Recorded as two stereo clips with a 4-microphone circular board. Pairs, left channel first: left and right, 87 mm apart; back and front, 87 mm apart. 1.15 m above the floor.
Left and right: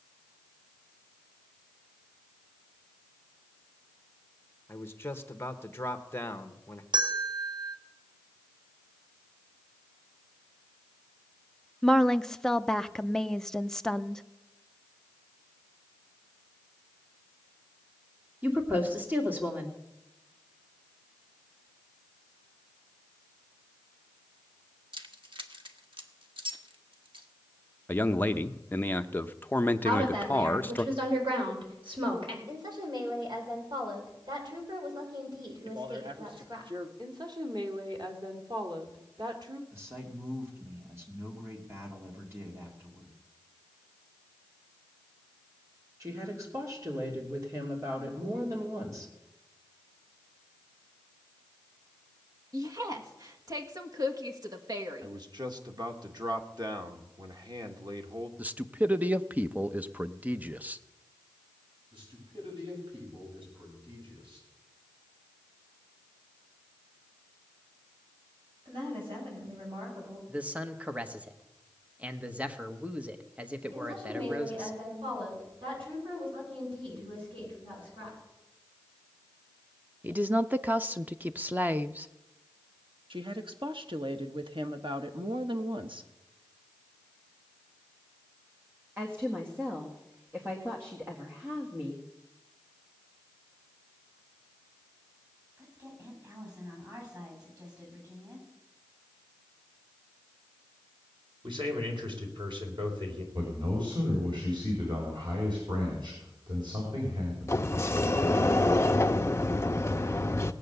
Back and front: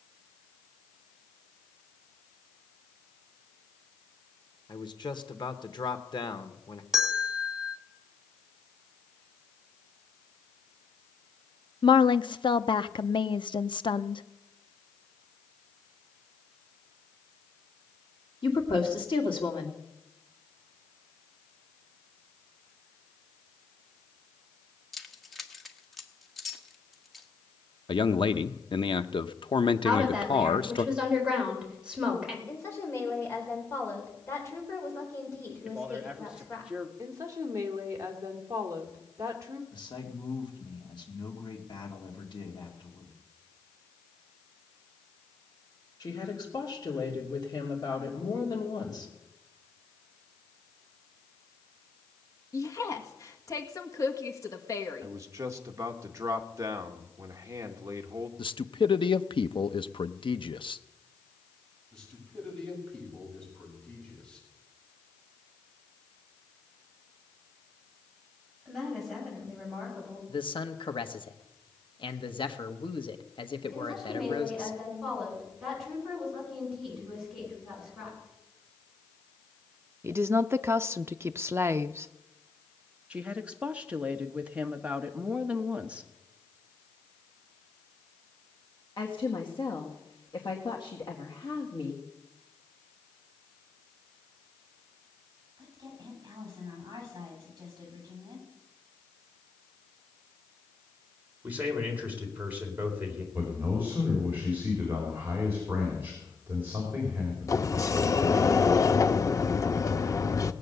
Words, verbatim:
I was just about to drop down when I... Marlanx fell back, amazed and stunned. You propose to steal this woman. A young lady, in the act of tormenting a guitar, struck... which was underground, smoke, and... In such a melee as then followed, that trooper was lucky indeed to escape without scratch. In such a melee as then followed, that trooper... The sight moved me as no great battle ever did afterward. She had expostulated with him about it more than once. Yes, take some cookies to the fairy. I was just about to drop down when a hand laid hold. The stupidity of people is prodigious. The stupidity of people is prodigious. That is eminently remarkable. The sun caresses it, and the zephyr woos it as if it were a bed of roses. As then followed, that trooper was lucky indeed who escaped without scratch. It is not the custom to keep slaves. She had expostulated with him about it more than once. As to myself, if I thought she'd ever have me... Let's get Aunt Allison on our side, suggested Virginia. We say I'm an interested person, both thinking... But no sooner was she seated on the highest branch than something happened.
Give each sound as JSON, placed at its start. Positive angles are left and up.
{"t": 4.7, "sound": "a man speaking", "azimuth_deg": 150, "distance_m": 1.2}
{"t": 6.9, "sound": "a bell", "azimuth_deg": -85, "distance_m": 2.5}
{"t": 11.8, "sound": "a woman speaking", "azimuth_deg": 175, "distance_m": 0.6}
{"t": 18.4, "sound": "a woman speaking", "azimuth_deg": -160, "distance_m": 2.5}
{"t": 24.9, "sound": "keys jangling", "azimuth_deg": -90, "distance_m": 1.2}
{"t": 27.9, "sound": "a man speaking", "azimuth_deg": 160, "distance_m": 0.7}
{"t": 29.9, "sound": "a woman speaking", "azimuth_deg": -80, "distance_m": 4.5}
{"t": 32.5, "sound": "a woman speaking", "azimuth_deg": -120, "distance_m": 4.5}
{"t": 35.6, "sound": "a man speaking", "azimuth_deg": -80, "distance_m": 1.9}
{"t": 37.0, "sound": "a woman speaking", "azimuth_deg": -55, "distance_m": 2.5}
{"t": 39.7, "sound": "a man speaking", "azimuth_deg": -150, "distance_m": 2.5}
{"t": 46.0, "sound": "a woman speaking", "azimuth_deg": -140, "distance_m": 3.0}
{"t": 52.5, "sound": "a woman speaking", "azimuth_deg": -130, "distance_m": 1.8}
{"t": 55.0, "sound": "a man speaking", "azimuth_deg": -55, "distance_m": 1.6}
{"t": 58.4, "sound": "a man speaking", "azimuth_deg": -160, "distance_m": 0.7}
{"t": 61.9, "sound": "a man speaking", "azimuth_deg": -100, "distance_m": 8.0}
{"t": 68.7, "sound": "a woman speaking", "azimuth_deg": -85, "distance_m": 8.0}
{"t": 70.3, "sound": "a man speaking", "azimuth_deg": -165, "distance_m": 1.1}
{"t": 73.7, "sound": "a woman speaking", "azimuth_deg": -85, "distance_m": 9.5}
{"t": 80.0, "sound": "a woman speaking", "azimuth_deg": -35, "distance_m": 0.5}
{"t": 83.1, "sound": "a woman speaking", "azimuth_deg": -75, "distance_m": 1.3}
{"t": 89.0, "sound": "a woman speaking", "azimuth_deg": -155, "distance_m": 1.9}
{"t": 95.6, "sound": "a woman speaking", "azimuth_deg": -45, "distance_m": 8.5}
{"t": 101.4, "sound": "a man speaking", "azimuth_deg": -70, "distance_m": 4.0}
{"t": 103.3, "sound": "a man speaking", "azimuth_deg": -65, "distance_m": 3.5}
{"t": 107.5, "sound": "a sliding door", "azimuth_deg": 140, "distance_m": 0.6}